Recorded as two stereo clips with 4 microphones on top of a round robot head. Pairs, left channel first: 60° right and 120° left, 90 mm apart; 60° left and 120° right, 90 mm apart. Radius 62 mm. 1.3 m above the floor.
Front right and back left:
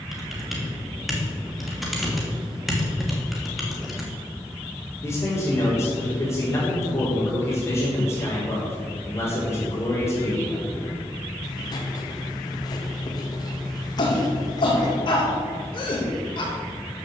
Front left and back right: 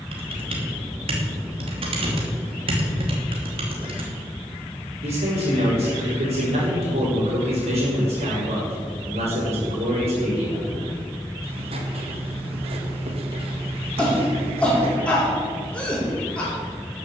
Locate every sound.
0.1 s typing on a keyboard: 150° right, 3 m
5.0 s a man speaking: 120° right, 4.5 m
11.4 s writing: 105° right, 2.0 m
14.0 s a shout: 20° right, 5 m